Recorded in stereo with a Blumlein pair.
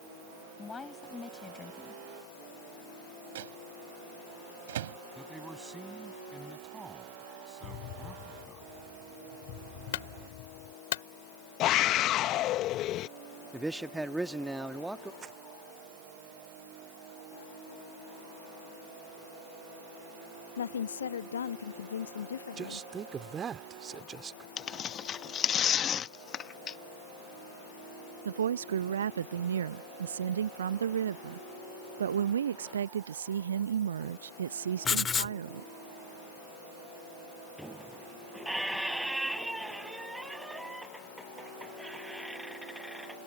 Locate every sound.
0.6 s a woman speaking: 20° left
3.4 s a microwave: 60° right
5.2 s a man speaking: 5° right
7.6 s an explosion: 40° left
9.9 s a clunk: 55° left
11.6 s a scream: 35° left
13.5 s a man speaking: straight ahead
15.2 s crumpling: 25° right
20.6 s a woman speaking: 65° left
22.6 s a man speaking: 20° right
24.6 s tearing paper: 25° left
28.2 s a woman speaking: 70° right
34.9 s writing: 20° left
37.6 s a squeak: straight ahead